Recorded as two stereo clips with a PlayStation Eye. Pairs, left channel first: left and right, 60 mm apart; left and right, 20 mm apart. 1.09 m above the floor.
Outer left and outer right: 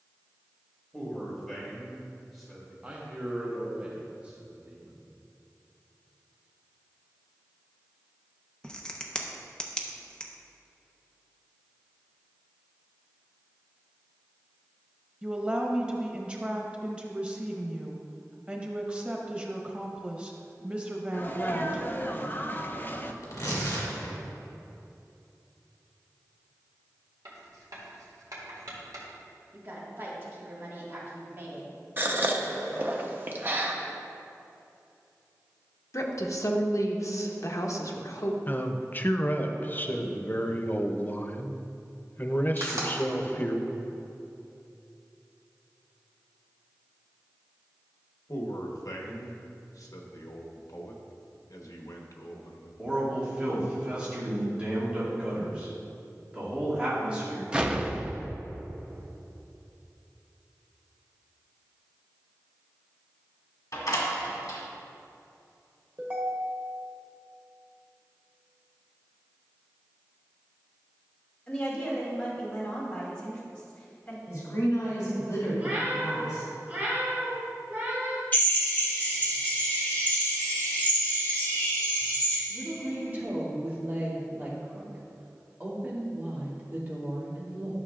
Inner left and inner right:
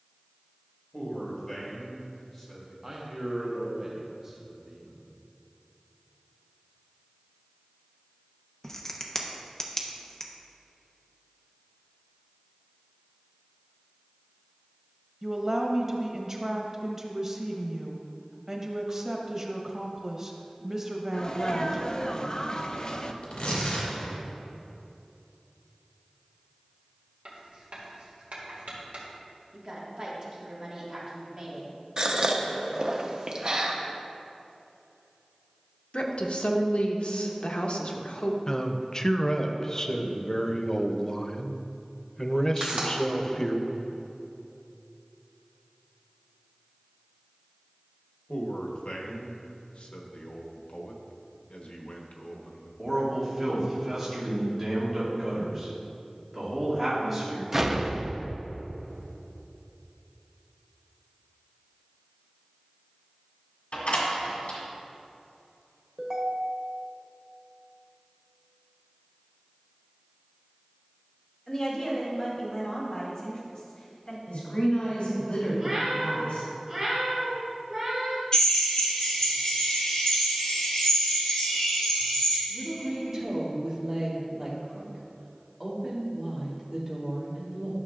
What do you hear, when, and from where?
0.9 s a man speaking: centre (ahead or behind), 2.5 m
2.8 s a man speaking: 20° right (ahead or behind), 0.9 m
8.6 s a crack: 15° left (ahead or behind), 0.7 m
15.2 s a woman speaking: 20° right (ahead or behind), 1.0 m
21.1 s a sneeze: 30° left (ahead or behind), 0.7 m
23.2 s tearing paper: 70° left (ahead or behind), 2 m
27.2 s writing: 80° right, 1.9 m
29.5 s a woman speaking: 40° right (ahead or behind), 1.8 m
32.0 s a gasp: 35° right (ahead or behind), 0.8 m
35.9 s a woman speaking: 55° left (ahead or behind), 0.9 m
38.5 s a man speaking: 30° left (ahead or behind), 0.6 m
42.6 s a pop: 65° right (ahead or behind), 1.9 m
48.3 s a man speaking: 65° left (ahead or behind), 1.1 m
52.8 s a man speaking: 15° right (ahead or behind), 2.5 m
57.5 s an explosion: 15° right (ahead or behind), 0.7 m
63.7 s a door slam: 70° left (ahead or behind), 1.9 m
66.0 s a ringtone: 30° right (ahead or behind), 1.0 m
71.5 s a woman speaking: 20° left (ahead or behind), 2 m
74.3 s a woman speaking: 55° left (ahead or behind), 2 m
75.6 s a cat meowing: 25° right (ahead or behind), 2.5 m
78.3 s a drill: 30° left (ahead or behind), 2 m
82.5 s a woman speaking: 30° right (ahead or behind), 2.5 m